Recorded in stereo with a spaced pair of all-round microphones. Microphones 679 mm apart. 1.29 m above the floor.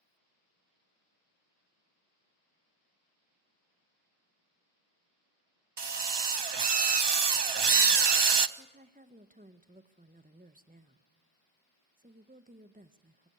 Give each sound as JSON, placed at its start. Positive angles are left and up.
{"t": 5.8, "sound": "a drill", "side_deg": -40, "distance_m": 0.6}
{"t": 8.6, "sound": "a woman speaking", "side_deg": -15, "distance_m": 0.8}